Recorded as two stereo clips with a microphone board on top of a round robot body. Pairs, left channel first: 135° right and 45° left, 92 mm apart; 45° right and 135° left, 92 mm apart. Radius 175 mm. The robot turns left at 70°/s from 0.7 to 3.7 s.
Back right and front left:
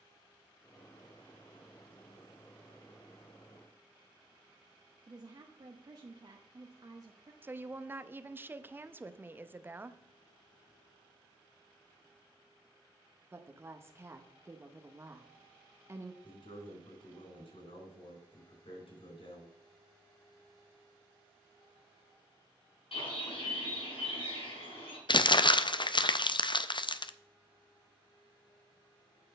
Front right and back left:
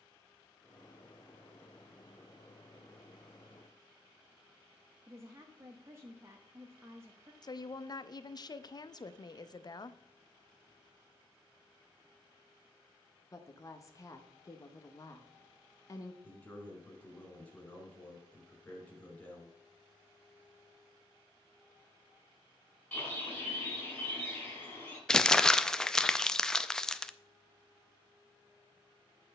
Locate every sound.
5.1 s a woman speaking: 80° left, 1.1 m
7.4 s a woman speaking: 20° right, 0.7 m
13.3 s a woman speaking: 10° right, 1.0 m
16.2 s a man speaking: 120° right, 4.5 m
22.9 s a bird: 120° right, 4 m
25.1 s crumpling: 125° right, 0.6 m